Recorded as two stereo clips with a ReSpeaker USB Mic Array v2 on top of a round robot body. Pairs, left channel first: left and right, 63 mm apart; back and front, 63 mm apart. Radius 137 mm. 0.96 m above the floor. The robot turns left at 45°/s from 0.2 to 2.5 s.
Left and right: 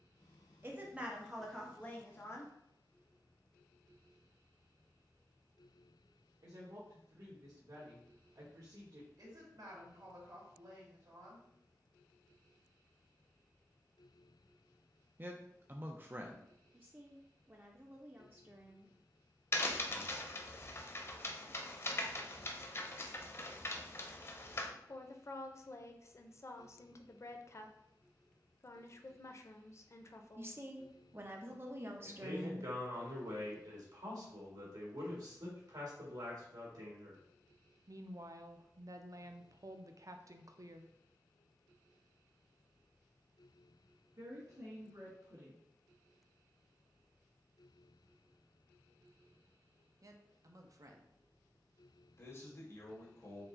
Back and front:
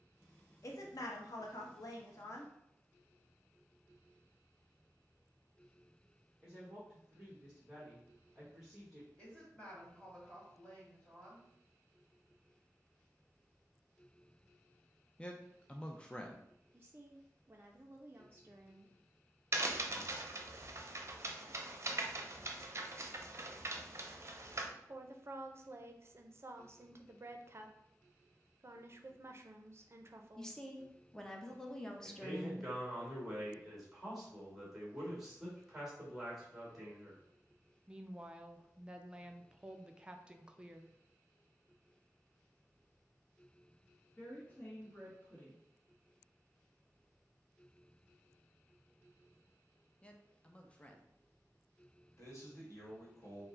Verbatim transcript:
Isn't Madame Holocaust laying it on? As I walked through this valley, I perceived it. Isn't Madame Holocaust laying it on? Yet a monk friend. You see, when I was a little youngster and... Pour the frog's legs and sauce into the bread cup. Garnish with mushrooms and truffles. You see, when I was a little youngster... If they had gone on their way, it is possible that they would have slipped past the blacks without danger. Meanwhile, Ned Land pulled the captain clear. Very plain bread pudding. Yet a monk friend. This is the era we call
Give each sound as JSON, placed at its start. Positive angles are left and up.
{"t": 0.6, "sound": "a woman speaking", "azimuth_deg": -145, "distance_m": 0.9}
{"t": 6.4, "sound": "a woman speaking", "azimuth_deg": -80, "distance_m": 1.3}
{"t": 9.2, "sound": "a woman speaking", "azimuth_deg": -105, "distance_m": 2.0}
{"t": 15.2, "sound": "a man speaking", "azimuth_deg": -120, "distance_m": 0.6}
{"t": 16.7, "sound": "a woman speaking", "azimuth_deg": -40, "distance_m": 0.6}
{"t": 19.5, "sound": "a crack", "azimuth_deg": 45, "distance_m": 0.6}
{"t": 24.9, "sound": "a woman speaking", "azimuth_deg": 45, "distance_m": 0.5}
{"t": 30.4, "sound": "a woman speaking", "azimuth_deg": -105, "distance_m": 0.9}
{"t": 32.0, "sound": "a man speaking", "azimuth_deg": -85, "distance_m": 2.0}
{"t": 37.9, "sound": "a woman speaking", "azimuth_deg": -70, "distance_m": 0.5}
{"t": 44.2, "sound": "a woman speaking", "azimuth_deg": -115, "distance_m": 1.9}
{"t": 50.0, "sound": "a man speaking", "azimuth_deg": -110, "distance_m": 0.7}
{"t": 52.2, "sound": "a man speaking", "azimuth_deg": 140, "distance_m": 1.4}